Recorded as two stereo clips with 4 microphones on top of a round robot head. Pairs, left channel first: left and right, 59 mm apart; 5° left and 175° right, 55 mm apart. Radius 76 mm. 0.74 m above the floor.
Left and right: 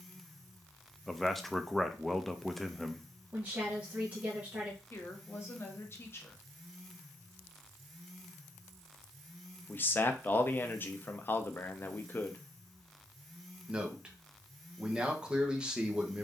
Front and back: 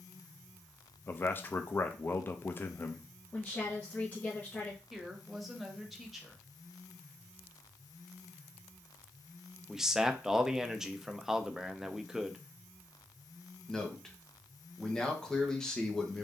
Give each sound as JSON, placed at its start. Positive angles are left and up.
{"t": 1.1, "sound": "a man speaking", "azimuth_deg": 5, "distance_m": 0.5}
{"t": 3.3, "sound": "a woman speaking", "azimuth_deg": -45, "distance_m": 1.3}
{"t": 4.9, "sound": "a woman speaking", "azimuth_deg": 95, "distance_m": 1.2}
{"t": 9.7, "sound": "a man speaking", "azimuth_deg": 110, "distance_m": 0.7}
{"t": 13.7, "sound": "a man speaking", "azimuth_deg": -50, "distance_m": 1.0}